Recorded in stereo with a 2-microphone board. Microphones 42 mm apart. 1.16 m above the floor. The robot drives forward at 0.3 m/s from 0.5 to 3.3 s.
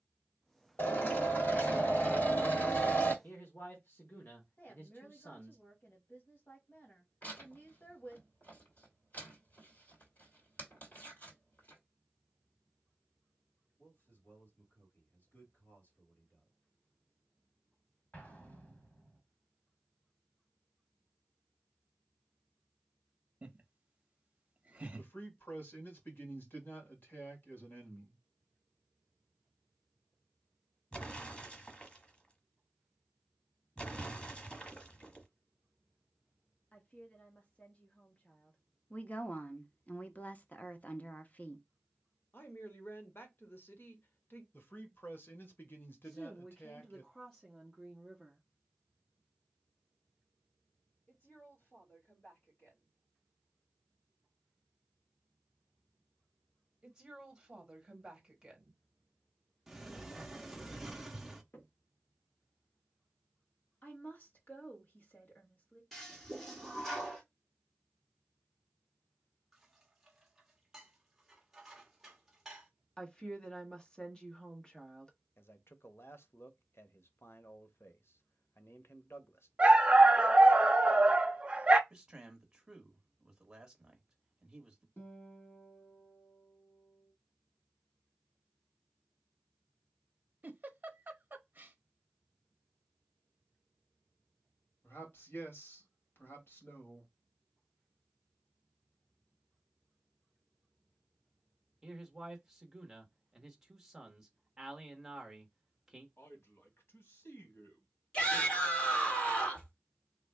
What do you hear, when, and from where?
0.8 s a drill: 65° left (ahead or behind), 1.7 m; by 3.1 s 50° left (ahead or behind), 2.0 m
3.2 s a man speaking: 60° left (ahead or behind), 1.1 m
4.6 s a woman speaking: 65° left (ahead or behind), 1.2 m
7.2 s tearing paper: 50° left (ahead or behind), 2.5 m
13.8 s a man speaking: 40° left (ahead or behind), 2.5 m
18.1 s an explosion: 40° left (ahead or behind), 1.6 m
23.4 s laughter: 30° right (ahead or behind), 1.0 m
25.0 s a man speaking: 60° left (ahead or behind), 1.9 m
30.9 s an explosion: 30° left (ahead or behind), 1.1 m
36.7 s a woman speaking: 35° left (ahead or behind), 0.8 m
38.9 s a woman speaking: 40° left (ahead or behind), 0.7 m
42.3 s a woman speaking: 65° left (ahead or behind), 1.1 m
44.5 s a man speaking: 60° left (ahead or behind), 0.9 m
46.0 s a woman speaking: 10° left (ahead or behind), 0.9 m
51.1 s a woman speaking: 55° left (ahead or behind), 2 m
56.8 s a woman speaking: 20° right (ahead or behind), 1.5 m
59.7 s a sliding door: 10° right (ahead or behind), 0.7 m
61.5 s a crack: 55° left (ahead or behind), 1.3 m
63.8 s a woman speaking: 55° left (ahead or behind), 2.0 m
65.9 s a toilet flushing: 5° left (ahead or behind), 1.3 m
69.5 s dishes clattering: 5° right (ahead or behind), 1.2 m
73.0 s a woman speaking: 20° left (ahead or behind), 1.1 m
75.4 s a man speaking: 80° left, 0.7 m
79.6 s a dog barking: 25° right (ahead or behind), 0.6 m
81.9 s a man speaking: 20° right (ahead or behind), 1.2 m
85.0 s a guitar: 80° left, 1.6 m
90.4 s a giggle: 45° right (ahead or behind), 0.7 m
94.8 s a man speaking: 70° left (ahead or behind), 1.8 m
101.8 s a man speaking: 10° right (ahead or behind), 1.1 m
106.2 s a man speaking: 80° left, 1.6 m
108.1 s a shout: 30° left (ahead or behind), 1.7 m